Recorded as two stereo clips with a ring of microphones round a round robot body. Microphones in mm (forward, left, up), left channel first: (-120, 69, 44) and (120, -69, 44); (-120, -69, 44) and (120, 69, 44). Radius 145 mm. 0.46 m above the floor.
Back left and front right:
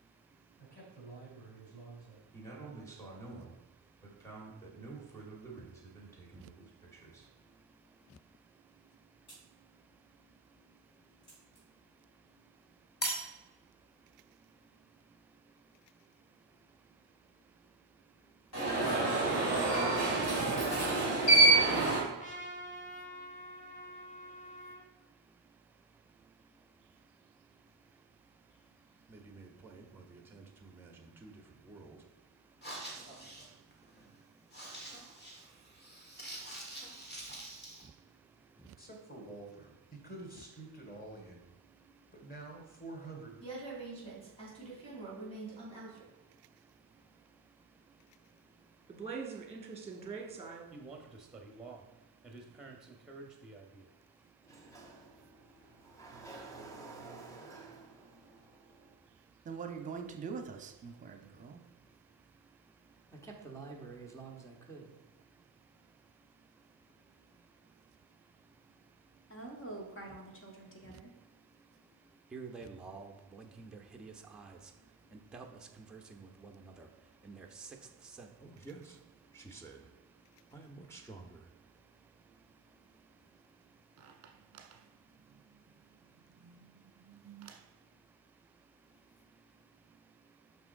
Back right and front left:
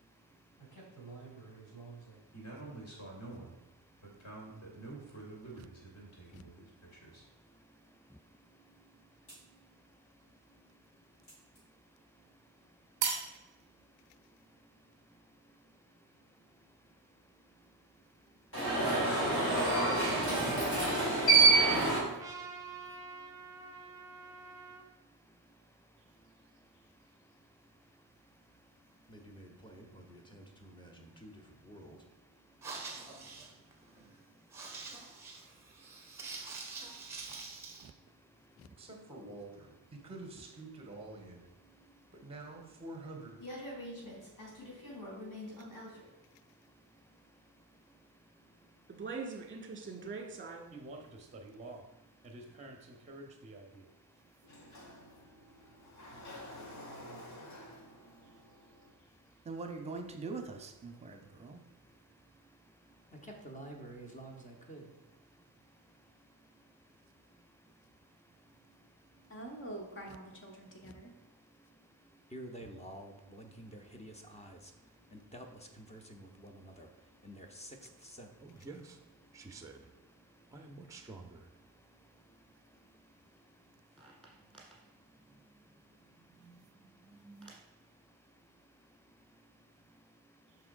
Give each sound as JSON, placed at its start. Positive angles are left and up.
{"t": 0.6, "sound": "a man speaking", "azimuth_deg": -150, "distance_m": 3.5}
{"t": 2.3, "sound": "a man speaking", "azimuth_deg": -130, "distance_m": 2.5}
{"t": 9.3, "sound": "a crack", "azimuth_deg": 170, "distance_m": 4.0}
{"t": 13.0, "sound": "breaking glass", "azimuth_deg": 95, "distance_m": 2.0}
{"t": 18.5, "sound": "an alarm", "azimuth_deg": 170, "distance_m": 3.5}
{"t": 22.1, "sound": "a trumpet", "azimuth_deg": 100, "distance_m": 1.1}
{"t": 29.1, "sound": "a man speaking", "azimuth_deg": -100, "distance_m": 1.0}
{"t": 32.6, "sound": "breathing", "azimuth_deg": 110, "distance_m": 1.5}
{"t": 38.7, "sound": "a man speaking", "azimuth_deg": 95, "distance_m": 1.7}
{"t": 43.4, "sound": "a woman speaking", "azimuth_deg": -140, "distance_m": 3.5}
{"t": 48.9, "sound": "a woman speaking", "azimuth_deg": 45, "distance_m": 1.4}
{"t": 50.7, "sound": "a man speaking", "azimuth_deg": 55, "distance_m": 0.9}
{"t": 54.4, "sound": "a sliding door", "azimuth_deg": -130, "distance_m": 1.1}
{"t": 59.5, "sound": "a man speaking", "azimuth_deg": -10, "distance_m": 0.8}
{"t": 63.1, "sound": "a man speaking", "azimuth_deg": -145, "distance_m": 1.1}
{"t": 69.3, "sound": "a woman speaking", "azimuth_deg": 180, "distance_m": 1.3}
{"t": 72.3, "sound": "a man speaking", "azimuth_deg": -115, "distance_m": 0.8}
{"t": 78.4, "sound": "a man speaking", "azimuth_deg": 85, "distance_m": 0.7}
{"t": 84.0, "sound": "a squeak", "azimuth_deg": -60, "distance_m": 1.2}